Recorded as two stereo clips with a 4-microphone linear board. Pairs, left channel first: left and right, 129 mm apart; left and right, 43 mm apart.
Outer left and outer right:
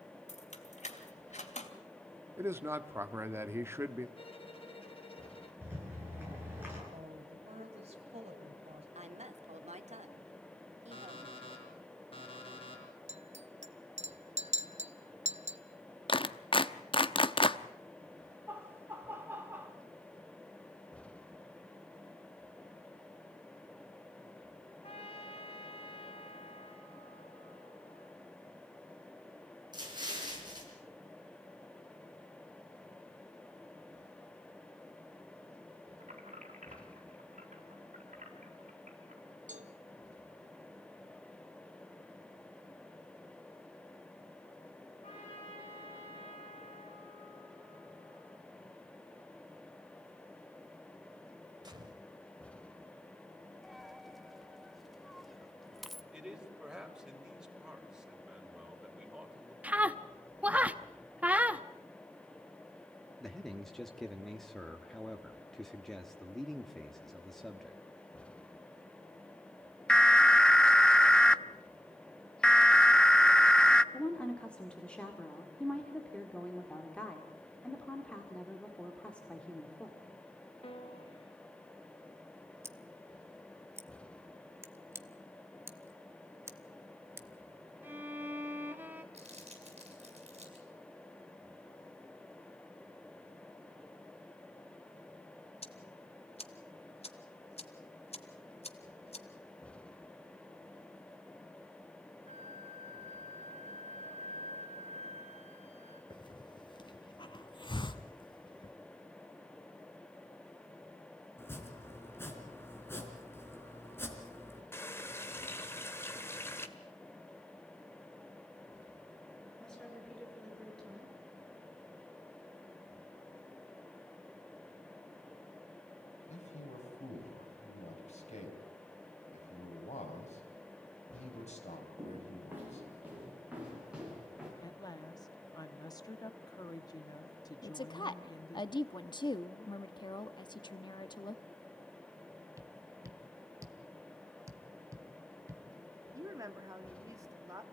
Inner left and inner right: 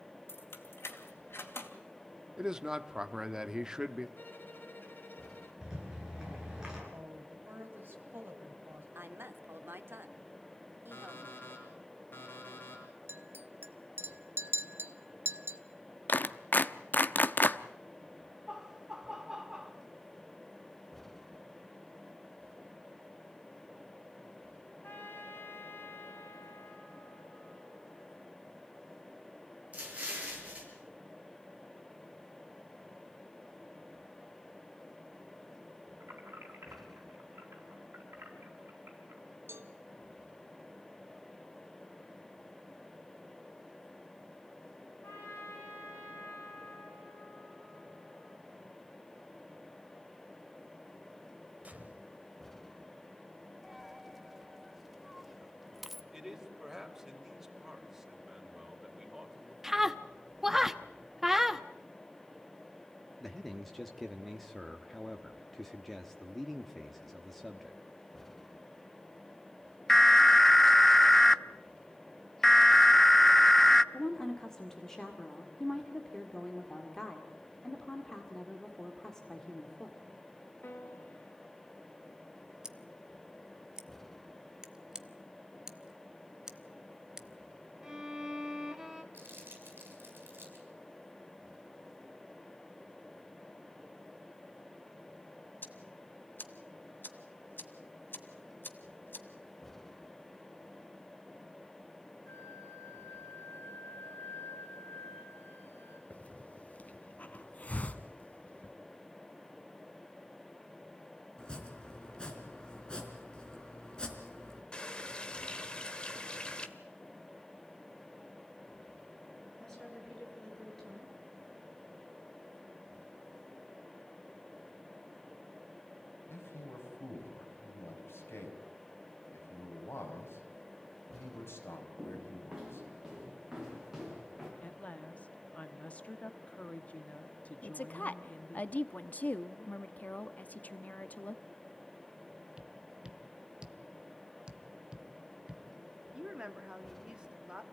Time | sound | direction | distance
0.3 | keys jangling | 65° left (ahead or behind) | 2.5 m
2.4 | a man speaking | 20° right (ahead or behind) | 0.8 m
4.2 | a violin | 45° left (ahead or behind) | 2.5 m
5.6 | a rattle | 15° right (ahead or behind) | 9.5 m
6.9 | a woman speaking | 50° right (ahead or behind) | 4 m
8.9 | a woman speaking | 60° right (ahead or behind) | 1.3 m
10.9 | an alarm clock | 45° left (ahead or behind) | 5.5 m
13.1 | a clink | 60° right (ahead or behind) | 1.0 m
16.1 | a clap | 45° left (ahead or behind) | 0.8 m
18.5 | laughter | 15° right (ahead or behind) | 2 m
24.8 | a trumpet | 50° left (ahead or behind) | 3 m
29.7 | an explosion | 35° right (ahead or behind) | 7.5 m
36.0 | keys jangling | 70° right (ahead or behind) | 4.5 m
39.5 | a cowbell | 70° right (ahead or behind) | 1.2 m
45.0 | a trumpet | 45° left (ahead or behind) | 9.5 m
51.6 | a gunshot | 35° right (ahead or behind) | 1.5 m
53.6 | a dropped coin | centre (ahead or behind) | 1.0 m
56.1 | a man speaking | 5° right (ahead or behind) | 3 m
59.6 | a scream | 10° right (ahead or behind) | 0.7 m
63.2 | a man speaking | 5° left (ahead or behind) | 1.2 m
69.9 | an alarm | 5° left (ahead or behind) | 0.6 m
73.9 | a woman speaking | 10° left (ahead or behind) | 1.9 m
80.6 | a piano | 45° left (ahead or behind) | 1.0 m
82.6 | scissors | 20° right (ahead or behind) | 1.0 m
87.8 | a violin | 15° right (ahead or behind) | 1.8 m
89.1 | crumpling | 55° right (ahead or behind) | 7.5 m
95.6 | ticking | 55° left (ahead or behind) | 1.7 m
102.3 | a flute | 60° left (ahead or behind) | 6 m
106.1 | a hiss | 35° left (ahead or behind) | 1.3 m
111.4 | chopping | 20° left (ahead or behind) | 4 m
114.7 | a running tap | 20° left (ahead or behind) | 1.7 m
119.6 | a woman speaking | 5° left (ahead or behind) | 9.5 m
126.3 | a man speaking | 60° left (ahead or behind) | 5 m
132.0 | footsteps | 20° right (ahead or behind) | 7.5 m
134.6 | a woman speaking | 30° left (ahead or behind) | 1.1 m
137.6 | a woman speaking | 35° left (ahead or behind) | 0.8 m
142.6 | tapping | 25° right (ahead or behind) | 1.2 m
146.1 | a woman speaking | 25° right (ahead or behind) | 1.5 m